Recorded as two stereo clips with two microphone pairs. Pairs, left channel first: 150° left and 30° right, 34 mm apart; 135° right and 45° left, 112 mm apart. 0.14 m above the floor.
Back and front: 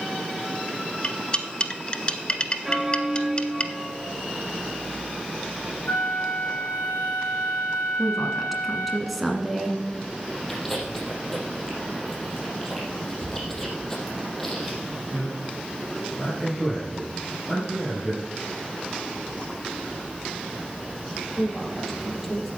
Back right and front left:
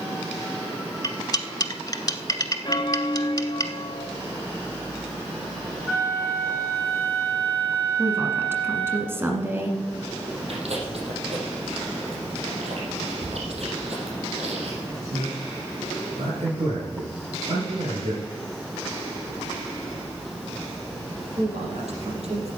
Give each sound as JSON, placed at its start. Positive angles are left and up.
{"t": 1.0, "sound": "cutlery clinking", "azimuth_deg": -170, "distance_m": 0.9}
{"t": 2.6, "sound": "a bell", "azimuth_deg": -105, "distance_m": 0.6}
{"t": 5.9, "sound": "a flute", "azimuth_deg": 135, "distance_m": 4.0}
{"t": 8.0, "sound": "a woman speaking", "azimuth_deg": 55, "distance_m": 1.4}
{"t": 10.5, "sound": "chewing", "azimuth_deg": 65, "distance_m": 4.5}
{"t": 15.1, "sound": "a man speaking", "azimuth_deg": 40, "distance_m": 3.5}
{"t": 21.4, "sound": "a woman speaking", "azimuth_deg": 60, "distance_m": 5.0}